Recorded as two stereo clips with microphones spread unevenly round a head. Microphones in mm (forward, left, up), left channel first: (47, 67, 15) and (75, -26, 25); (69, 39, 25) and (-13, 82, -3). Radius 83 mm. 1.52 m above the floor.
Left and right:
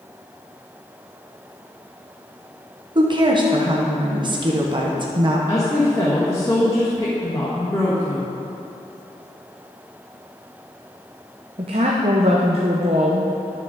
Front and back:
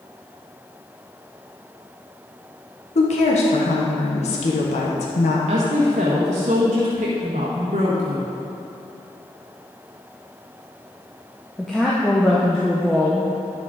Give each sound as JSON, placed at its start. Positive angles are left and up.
{"t": 3.0, "sound": "a woman speaking", "azimuth_deg": -30, "distance_m": 1.3}
{"t": 5.5, "sound": "a woman speaking", "azimuth_deg": 180, "distance_m": 1.6}
{"t": 11.6, "sound": "a woman speaking", "azimuth_deg": -105, "distance_m": 0.6}